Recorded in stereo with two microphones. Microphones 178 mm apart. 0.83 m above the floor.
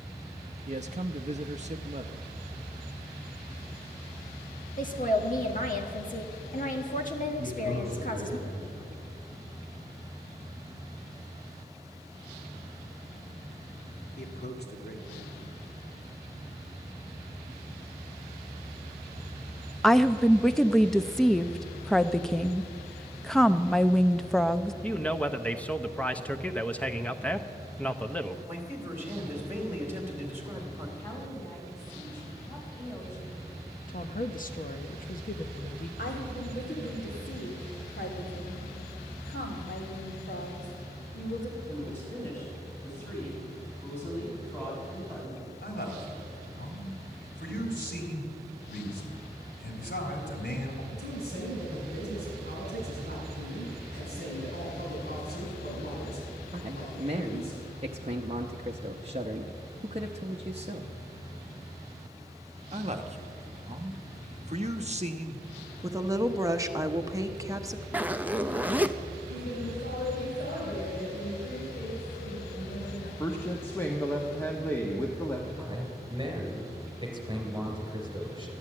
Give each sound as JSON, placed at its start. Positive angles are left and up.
{"t": 0.7, "sound": "a man speaking", "side_deg": -40, "distance_m": 0.5}
{"t": 4.8, "sound": "a woman speaking", "side_deg": 50, "distance_m": 1.7}
{"t": 7.4, "sound": "a man speaking", "side_deg": 35, "distance_m": 5.0}
{"t": 14.2, "sound": "a man speaking", "side_deg": 65, "distance_m": 1.9}
{"t": 19.8, "sound": "a woman speaking", "side_deg": 0, "distance_m": 0.5}
{"t": 24.8, "sound": "a man speaking", "side_deg": 5, "distance_m": 0.7}
{"t": 28.5, "sound": "a man speaking", "side_deg": -10, "distance_m": 3.0}
{"t": 31.0, "sound": "a woman speaking", "side_deg": 15, "distance_m": 4.5}
{"t": 33.9, "sound": "a woman speaking", "side_deg": 50, "distance_m": 0.7}
{"t": 36.0, "sound": "a woman speaking", "side_deg": 75, "distance_m": 3.0}
{"t": 41.7, "sound": "a woman speaking", "side_deg": 10, "distance_m": 6.5}
{"t": 45.6, "sound": "a man speaking", "side_deg": 85, "distance_m": 3.5}
{"t": 50.9, "sound": "a man speaking", "side_deg": 65, "distance_m": 7.0}
{"t": 56.5, "sound": "a man speaking", "side_deg": -35, "distance_m": 0.8}
{"t": 62.7, "sound": "a man speaking", "side_deg": -40, "distance_m": 1.0}
{"t": 65.8, "sound": "a woman speaking", "side_deg": -20, "distance_m": 0.8}
{"t": 67.9, "sound": "a zipper", "side_deg": -10, "distance_m": 0.5}
{"t": 69.3, "sound": "a woman speaking", "side_deg": 75, "distance_m": 4.5}
{"t": 73.2, "sound": "a woman speaking", "side_deg": 15, "distance_m": 1.2}
{"t": 75.5, "sound": "a man speaking", "side_deg": -20, "distance_m": 3.5}